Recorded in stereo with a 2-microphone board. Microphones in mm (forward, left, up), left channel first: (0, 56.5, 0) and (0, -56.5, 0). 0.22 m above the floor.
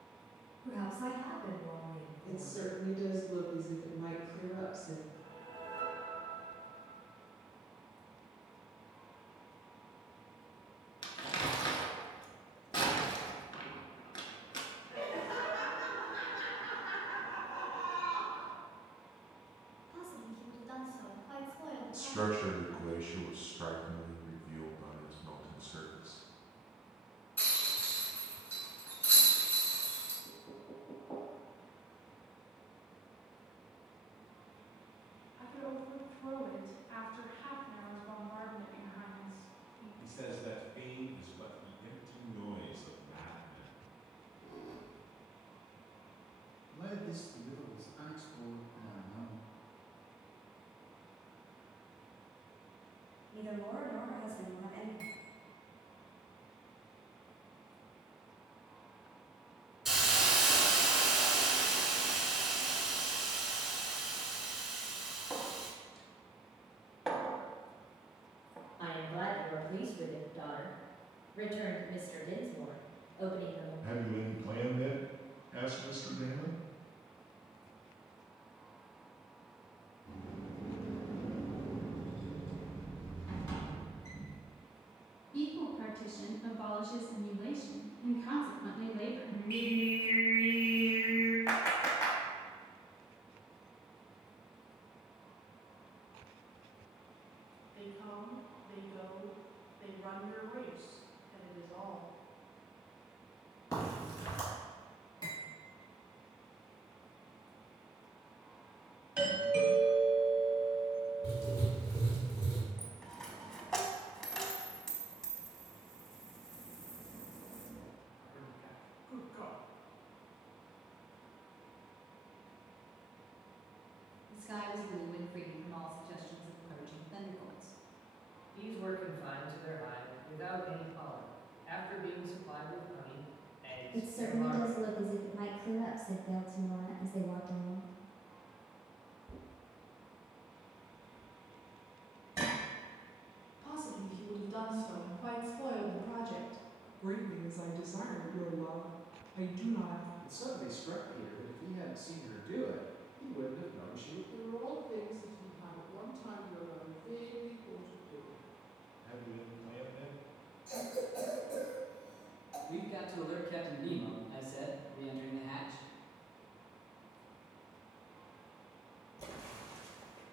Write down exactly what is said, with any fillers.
Perhaps I have been wrongly informed. It certainly does look as if it might clear up some. The structure of the glacier was strikingly revealed on its molten surface. I could overthrow it after half an hour's bombardment, Your Highness. He says that fame is but the empty noise of madmen. Why this river was unexplored and unknown? Neither Laura nor her husband will have anything. I am glad you are pleased with it, daughter, returned Mister Dinsmore, opening the... Have you any plan yet? Asked Mister Damon. Partition abolishes emulation and consequently labor. They come, they go, they run their race, and it is all. The sky was blue and free from all suggestions of approaching thunderbolts. Bees were confined to their hive without any pollen, after being supplied with honey, eggs, it certainly does look as if it might clear up, said Belle to Nora as they walked along. Possibly he would have done so and quite spoiled the project. Greatly as I desired your love, I do not. It suddenly struck Peter that if he hadn't seen her do it, he wouldn't have known she. There were all things that he had at one time or another vaguely wanted to do. Have you any plan then? We've got to alert Captain Nemo, I said, re-entering the hatch.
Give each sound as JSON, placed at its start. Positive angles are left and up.
{"t": 0.6, "sound": "a woman speaking", "side_deg": -20, "distance_m": 1.5}
{"t": 2.2, "sound": "a woman speaking", "side_deg": 35, "distance_m": 1.5}
{"t": 5.1, "sound": "a whoosh", "side_deg": 40, "distance_m": 1.6}
{"t": 11.0, "sound": "crumpling", "side_deg": 45, "distance_m": 0.5}
{"t": 14.9, "sound": "laughter", "side_deg": 30, "distance_m": 1.4}
{"t": 19.9, "sound": "a woman speaking", "side_deg": 0, "distance_m": 1.1}
{"t": 21.9, "sound": "a man speaking", "side_deg": -15, "distance_m": 1.4}
{"t": 27.4, "sound": "a rattle", "side_deg": 20, "distance_m": 1.0}
{"t": 30.2, "sound": "knocking", "side_deg": 20, "distance_m": 1.0}
{"t": 35.4, "sound": "a woman speaking", "side_deg": 25, "distance_m": 1.6}
{"t": 40.0, "sound": "a man speaking", "side_deg": 35, "distance_m": 1.5}
{"t": 44.0, "sound": "a squeak", "side_deg": 60, "distance_m": 1.3}
{"t": 46.7, "sound": "a man speaking", "side_deg": 20, "distance_m": 1.2}
{"t": 53.3, "sound": "a woman speaking", "side_deg": -20, "distance_m": 1.6}
{"t": 55.0, "sound": "cutlery clinking", "side_deg": 35, "distance_m": 0.7}
{"t": 59.9, "sound": "a hiss", "side_deg": -5, "distance_m": 0.7}
{"t": 65.3, "sound": "a clink", "side_deg": 0, "distance_m": 0.5}
{"t": 68.8, "sound": "a woman speaking", "side_deg": 35, "distance_m": 1.7}
{"t": 73.8, "sound": "a man speaking", "side_deg": -15, "distance_m": 1.5}
{"t": 80.0, "sound": "a sliding door", "side_deg": 30, "distance_m": 1.1}
{"t": 85.3, "sound": "a woman speaking", "side_deg": 20, "distance_m": 1.4}
{"t": 89.3, "sound": "singing", "side_deg": 50, "distance_m": 0.6}
{"t": 91.5, "sound": "a clap", "side_deg": 25, "distance_m": 0.8}
{"t": 97.7, "sound": "a woman speaking", "side_deg": -20, "distance_m": 1.6}
{"t": 103.7, "sound": "a crack", "side_deg": 40, "distance_m": 1.3}
{"t": 105.2, "sound": "cutlery clinking", "side_deg": 45, "distance_m": 1.0}
{"t": 109.2, "sound": "a doorbell", "side_deg": -15, "distance_m": 1.4}
{"t": 111.2, "sound": "writing", "side_deg": 35, "distance_m": 1.3}
{"t": 112.8, "sound": "a dropped coin", "side_deg": 5, "distance_m": 0.5}
{"t": 118.2, "sound": "a man speaking", "side_deg": 40, "distance_m": 1.4}
{"t": 124.3, "sound": "a woman speaking", "side_deg": -10, "distance_m": 1.1}
{"t": 128.5, "sound": "a man speaking", "side_deg": 15, "distance_m": 1.2}
{"t": 133.9, "sound": "a woman speaking", "side_deg": 25, "distance_m": 1.2}
{"t": 139.3, "sound": "knocking", "side_deg": -25, "distance_m": 0.7}
{"t": 143.6, "sound": "a woman speaking", "side_deg": 40, "distance_m": 1.6}
{"t": 147.0, "sound": "a woman speaking", "side_deg": 40, "distance_m": 1.3}
{"t": 150.2, "sound": "a man speaking", "side_deg": 45, "distance_m": 1.5}
{"t": 154.3, "sound": "a woman speaking", "side_deg": 45, "distance_m": 1.6}
{"t": 159.0, "sound": "a man speaking", "side_deg": -15, "distance_m": 1.0}
{"t": 160.7, "sound": "a cough", "side_deg": 10, "distance_m": 1.3}
{"t": 162.7, "sound": "a man speaking", "side_deg": 30, "distance_m": 1.4}
{"t": 169.2, "sound": "an explosion", "side_deg": 40, "distance_m": 0.9}